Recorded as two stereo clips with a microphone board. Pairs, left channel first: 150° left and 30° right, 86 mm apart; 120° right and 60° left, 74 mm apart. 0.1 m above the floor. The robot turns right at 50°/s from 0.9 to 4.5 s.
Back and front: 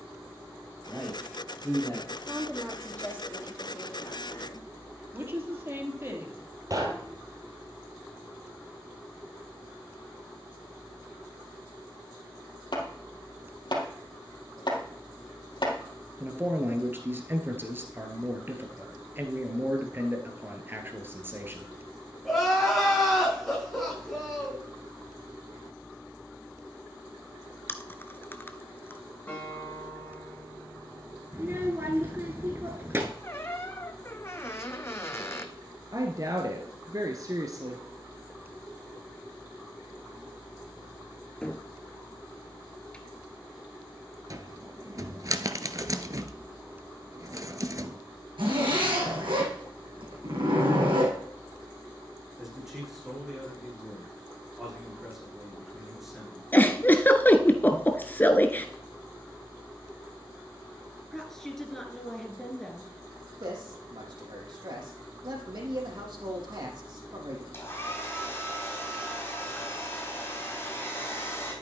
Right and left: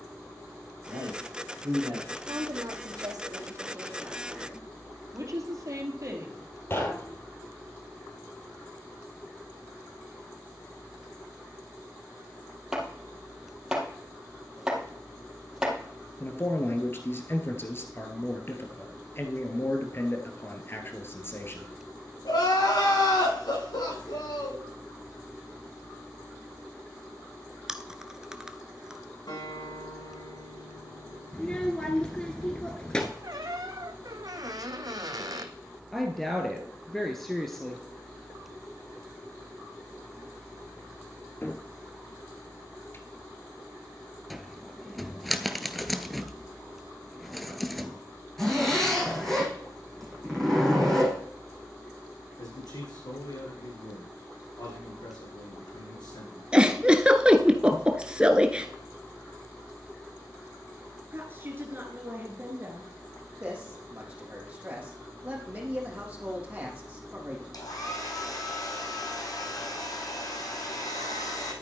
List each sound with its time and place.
0.9 s a man speaking: 50° left, 7 m; by 2.1 s 115° left, 7 m
2.2 s a woman speaking: 40° left, 3.5 m; by 4.7 s 155° left, 3.5 m
5.1 s a woman speaking: 25° left, 2.5 m
6.7 s knocking: 70° right, 1.9 m
12.7 s chopping: 140° left, 3 m
16.2 s a man speaking: 80° right, 1.7 m
22.2 s crying: 120° right, 7 m
27.7 s chewing: 130° left, 0.7 m
29.3 s a guitar: 135° right, 6.5 m
31.3 s a child speaking: 55° right, 1.0 m
33.2 s a squeak: 90° left, 1.0 m
35.9 s a woman speaking: 35° right, 1.5 m
41.4 s a cupboard door: 140° right, 1.3 m
44.3 s a cupboard door: 30° right, 0.8 m
48.4 s a zipper: 35° right, 4 m
52.4 s a man speaking: 115° right, 6 m
56.5 s a giggle: 120° left, 1.1 m
61.1 s a woman speaking: 70° left, 1.8 m
63.4 s a man speaking: 10° right, 4 m
67.5 s a hair dryer: 150° right, 3 m